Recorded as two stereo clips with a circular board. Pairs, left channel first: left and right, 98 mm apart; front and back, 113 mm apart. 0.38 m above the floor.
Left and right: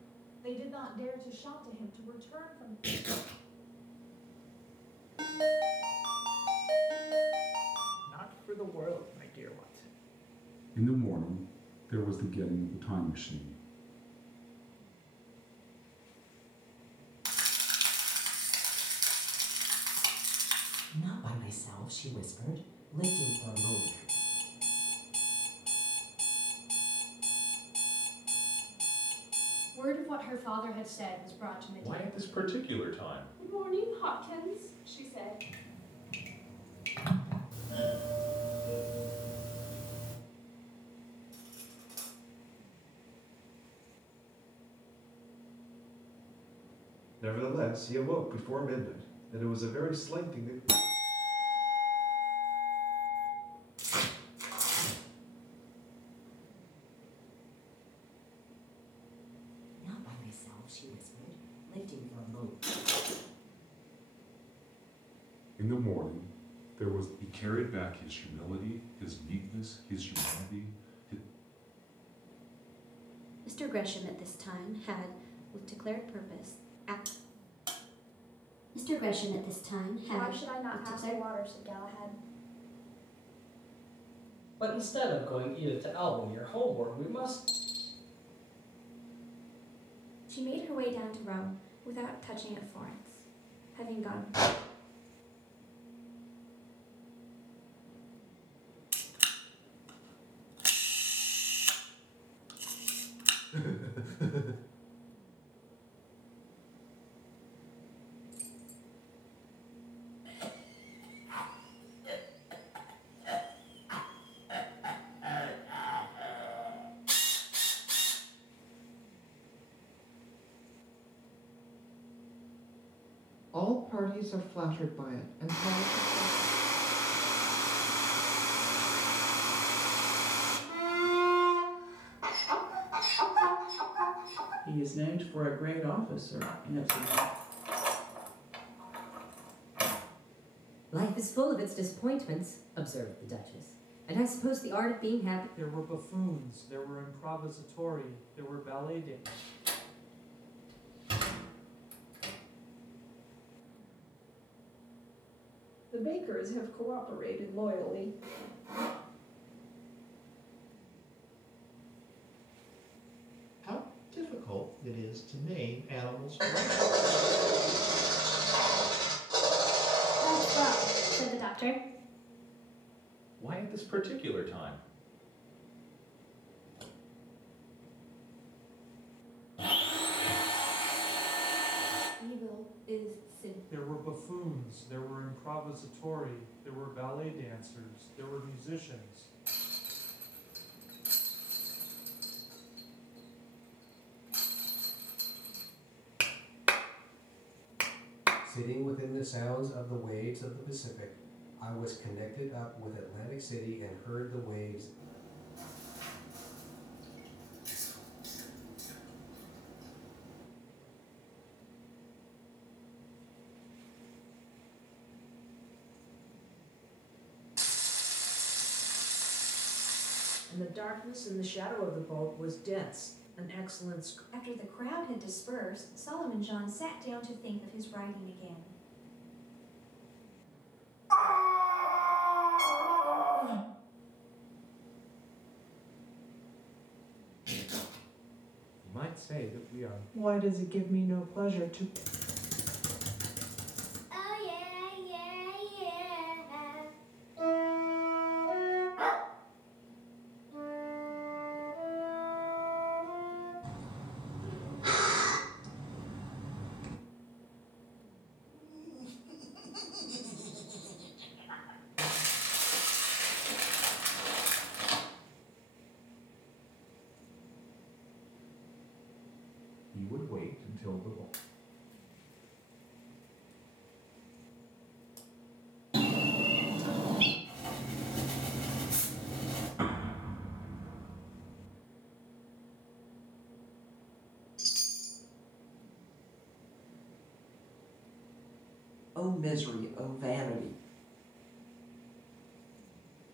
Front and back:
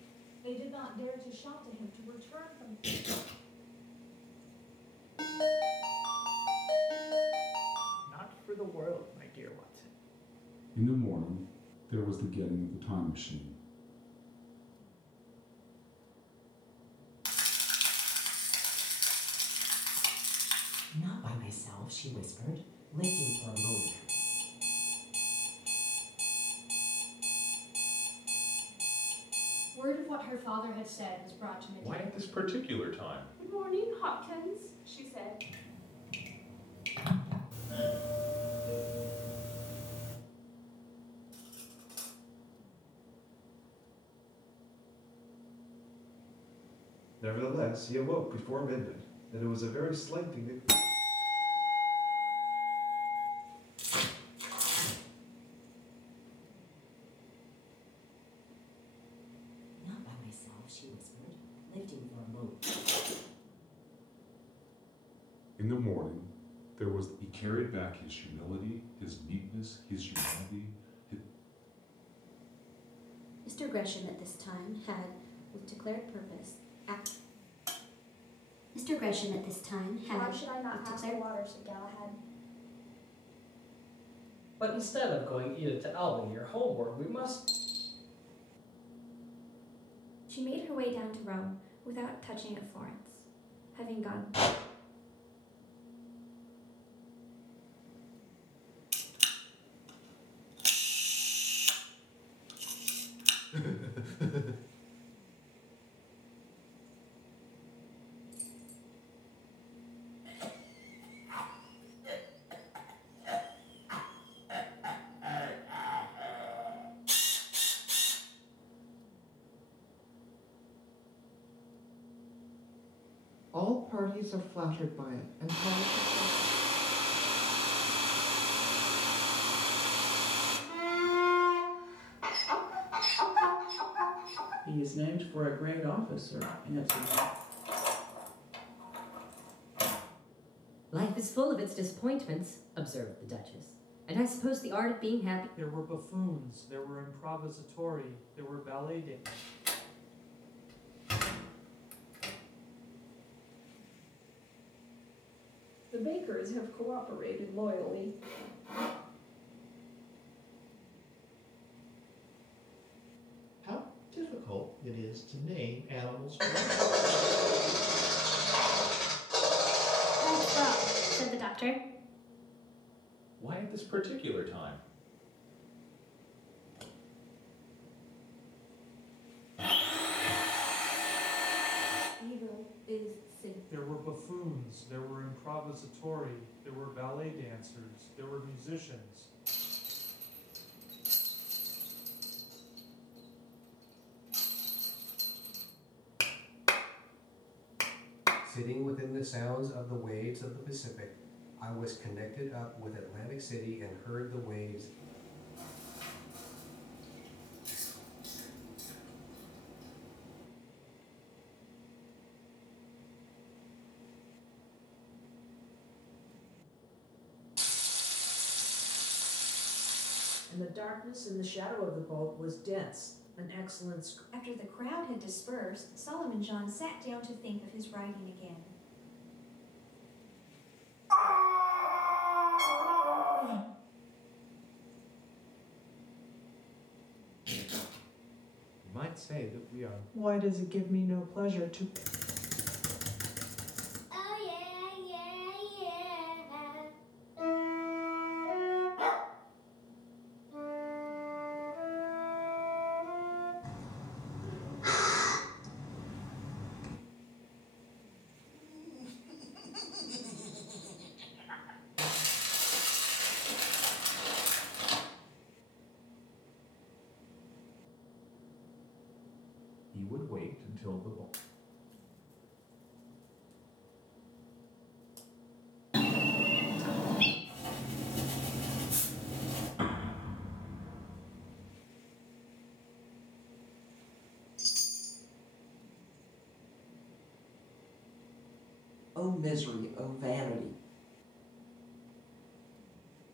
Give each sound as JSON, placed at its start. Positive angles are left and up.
{"t": 0.4, "sound": "a woman speaking", "azimuth_deg": -10, "distance_m": 1.5}
{"t": 2.8, "sound": "tearing paper", "azimuth_deg": 15, "distance_m": 1.4}
{"t": 5.2, "sound": "a ringtone", "azimuth_deg": -50, "distance_m": 0.8}
{"t": 8.1, "sound": "a man speaking", "azimuth_deg": 50, "distance_m": 0.8}
{"t": 10.8, "sound": "a man speaking", "azimuth_deg": 165, "distance_m": 2.5}
{"t": 17.2, "sound": "a crack", "azimuth_deg": -45, "distance_m": 1.3}
{"t": 20.9, "sound": "a woman speaking", "azimuth_deg": 105, "distance_m": 2.0}
{"t": 23.0, "sound": "an alarm clock", "azimuth_deg": 170, "distance_m": 1.1}
{"t": 29.8, "sound": "a woman speaking", "azimuth_deg": 175, "distance_m": 2.0}
{"t": 31.8, "sound": "a man speaking", "azimuth_deg": 100, "distance_m": 1.4}
{"t": 33.4, "sound": "a woman speaking", "azimuth_deg": 75, "distance_m": 2.0}
{"t": 35.4, "sound": "dripping", "azimuth_deg": 145, "distance_m": 1.0}
{"t": 37.5, "sound": "a doorbell", "azimuth_deg": 70, "distance_m": 2.5}
{"t": 41.3, "sound": "cutlery clinking", "azimuth_deg": -135, "distance_m": 1.5}
{"t": 47.2, "sound": "a man speaking", "azimuth_deg": -25, "distance_m": 1.2}
{"t": 50.7, "sound": "a bell", "azimuth_deg": -95, "distance_m": 1.6}
{"t": 53.8, "sound": "tearing paper", "azimuth_deg": -145, "distance_m": 0.7}
{"t": 59.8, "sound": "a woman speaking", "azimuth_deg": -20, "distance_m": 1.7}
{"t": 62.6, "sound": "scissors", "azimuth_deg": 5, "distance_m": 1.3}
{"t": 65.6, "sound": "a man speaking", "azimuth_deg": -90, "distance_m": 1.0}
{"t": 67.2, "sound": "a man speaking", "azimuth_deg": -5, "distance_m": 1.6}
{"t": 70.2, "sound": "a dropped coin", "azimuth_deg": -110, "distance_m": 0.7}
{"t": 73.5, "sound": "a woman speaking", "azimuth_deg": -15, "distance_m": 1.0}
{"t": 77.0, "sound": "a crack", "azimuth_deg": -120, "distance_m": 0.7}
{"t": 78.7, "sound": "a woman speaking", "azimuth_deg": 85, "distance_m": 2.5}
{"t": 80.1, "sound": "a woman speaking", "azimuth_deg": 30, "distance_m": 1.1}
{"t": 84.6, "sound": "a man speaking", "azimuth_deg": 75, "distance_m": 2.0}
{"t": 87.5, "sound": "a dropped coin", "azimuth_deg": 55, "distance_m": 1.0}
{"t": 90.3, "sound": "a woman speaking", "azimuth_deg": 55, "distance_m": 1.0}
{"t": 94.3, "sound": "a whoosh", "azimuth_deg": 35, "distance_m": 0.5}
{"t": 98.9, "sound": "a camera shutter", "azimuth_deg": -160, "distance_m": 0.6}
{"t": 103.5, "sound": "laughter", "azimuth_deg": 85, "distance_m": 0.9}
{"t": 108.3, "sound": "keys jangling", "azimuth_deg": 135, "distance_m": 0.9}
{"t": 110.2, "sound": "a cough", "azimuth_deg": 125, "distance_m": 1.8}
{"t": 117.1, "sound": "a drill", "azimuth_deg": 165, "distance_m": 1.6}
{"t": 123.5, "sound": "a woman speaking", "azimuth_deg": 140, "distance_m": 0.9}
{"t": 125.5, "sound": "a hair dryer", "azimuth_deg": 145, "distance_m": 0.5}
{"t": 130.7, "sound": "a shout", "azimuth_deg": -75, "distance_m": 1.3}
{"t": 134.7, "sound": "a woman speaking", "azimuth_deg": -160, "distance_m": 1.1}
{"t": 136.4, "sound": "keys jangling", "azimuth_deg": -15, "distance_m": 0.9}
{"t": 140.9, "sound": "a man speaking", "azimuth_deg": 105, "distance_m": 0.8}
{"t": 145.6, "sound": "a man speaking", "azimuth_deg": 125, "distance_m": 1.1}
{"t": 149.2, "sound": "a door slam", "azimuth_deg": -90, "distance_m": 1.2}
{"t": 155.9, "sound": "a woman speaking", "azimuth_deg": 45, "distance_m": 1.4}
{"t": 158.2, "sound": "sawing", "azimuth_deg": -70, "distance_m": 0.7}
{"t": 163.6, "sound": "a man speaking", "azimuth_deg": 170, "distance_m": 2.5}
{"t": 166.4, "sound": "a drill", "azimuth_deg": -95, "distance_m": 1.4}
{"t": 170.2, "sound": "a woman speaking", "azimuth_deg": 90, "distance_m": 0.9}
{"t": 173.4, "sound": "a man speaking", "azimuth_deg": -165, "distance_m": 1.5}
{"t": 176.7, "sound": "scissors", "azimuth_deg": -90, "distance_m": 1.6}
{"t": 179.6, "sound": "a blender", "azimuth_deg": 80, "distance_m": 0.8}
{"t": 182.2, "sound": "a woman speaking", "azimuth_deg": -45, "distance_m": 1.4}
{"t": 183.7, "sound": "a man speaking", "azimuth_deg": 125, "distance_m": 1.5}
{"t": 189.5, "sound": "a rattle", "azimuth_deg": -160, "distance_m": 0.5}
{"t": 196.2, "sound": "a clap", "azimuth_deg": -30, "distance_m": 0.8}
{"t": 198.4, "sound": "a man speaking", "azimuth_deg": 75, "distance_m": 2.5}
{"t": 205.0, "sound": "chewing", "azimuth_deg": -135, "distance_m": 1.7}
{"t": 217.6, "sound": "frying", "azimuth_deg": -150, "distance_m": 0.8}
{"t": 220.5, "sound": "a woman speaking", "azimuth_deg": 170, "distance_m": 1.0}
{"t": 224.3, "sound": "a woman speaking", "azimuth_deg": 50, "distance_m": 1.6}
{"t": 231.1, "sound": "a scream", "azimuth_deg": 130, "distance_m": 1.1}
{"t": 232.6, "sound": "a trumpet", "azimuth_deg": 130, "distance_m": 0.6}
{"t": 237.5, "sound": "tearing paper", "azimuth_deg": -140, "distance_m": 1.1}
{"t": 238.8, "sound": "a man speaking", "azimuth_deg": 100, "distance_m": 0.8}
{"t": 240.1, "sound": "a woman speaking", "azimuth_deg": 110, "distance_m": 1.0}
{"t": 241.9, "sound": "typing on a keyboard", "azimuth_deg": 90, "distance_m": 0.7}
{"t": 244.1, "sound": "singing", "azimuth_deg": 25, "distance_m": 1.6}
{"t": 247.4, "sound": "a flute", "azimuth_deg": -110, "distance_m": 2.5}
{"t": 249.0, "sound": "a dog barking", "azimuth_deg": -170, "distance_m": 1.0}
{"t": 250.5, "sound": "a flute", "azimuth_deg": -90, "distance_m": 0.8}
{"t": 253.6, "sound": "breathing", "azimuth_deg": -60, "distance_m": 1.0}
{"t": 258.5, "sound": "laughter", "azimuth_deg": 75, "distance_m": 2.5}
{"t": 262.0, "sound": "dishes clattering", "azimuth_deg": -150, "distance_m": 0.9}
{"t": 269.9, "sound": "a man speaking", "azimuth_deg": 95, "distance_m": 1.3}
{"t": 271.3, "sound": "a pop", "azimuth_deg": 130, "distance_m": 1.0}
{"t": 275.9, "sound": "a bird", "azimuth_deg": -80, "distance_m": 1.0}
{"t": 277.4, "sound": "writing", "azimuth_deg": 165, "distance_m": 1.8}
{"t": 279.8, "sound": "an explosion", "azimuth_deg": -140, "distance_m": 1.0}
{"t": 284.6, "sound": "a chime", "azimuth_deg": 15, "distance_m": 1.2}
{"t": 289.1, "sound": "a woman speaking", "azimuth_deg": -155, "distance_m": 1.7}